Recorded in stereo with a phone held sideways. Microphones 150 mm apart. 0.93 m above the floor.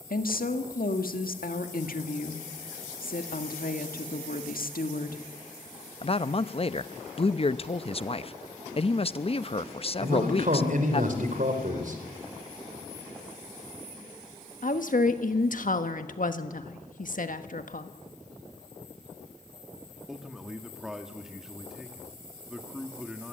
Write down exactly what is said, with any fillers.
And so closes our interview, said Andrea to the worthy steward. About a month later, Bluebeard told his wife that he must leave her for several weeks. Any nasty crawfish. I was very intolerant, wasn't I? He said after a pause. Ultimately, the prize was usually taken. The crew put an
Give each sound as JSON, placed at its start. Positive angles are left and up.
{"t": 0.1, "sound": "a woman speaking", "side_deg": 75, "distance_m": 1.9}
{"t": 6.0, "sound": "a man speaking", "side_deg": 40, "distance_m": 0.7}
{"t": 10.0, "sound": "a man speaking", "side_deg": -65, "distance_m": 3.5}
{"t": 14.6, "sound": "a woman speaking", "side_deg": 60, "distance_m": 1.5}
{"t": 20.1, "sound": "a man speaking", "side_deg": -5, "distance_m": 1.6}